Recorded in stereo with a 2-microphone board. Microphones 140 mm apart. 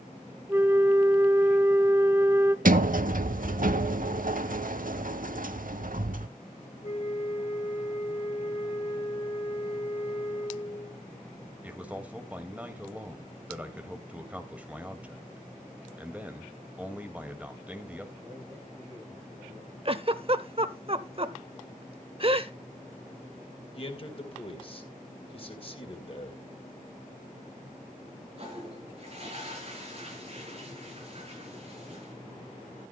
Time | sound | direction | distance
0.5 | a flute | 20° right (ahead or behind) | 0.7 m
2.6 | a sliding door | 70° right (ahead or behind) | 0.5 m
6.8 | a flute | 50° left (ahead or behind) | 3 m
11.6 | a man speaking | 10° right (ahead or behind) | 1.8 m
18.2 | a man speaking | 35° right (ahead or behind) | 8.5 m
19.9 | a giggle | 40° right (ahead or behind) | 0.8 m
23.8 | a man speaking | 40° left (ahead or behind) | 2.5 m
28.4 | a toilet flushing | 40° right (ahead or behind) | 9 m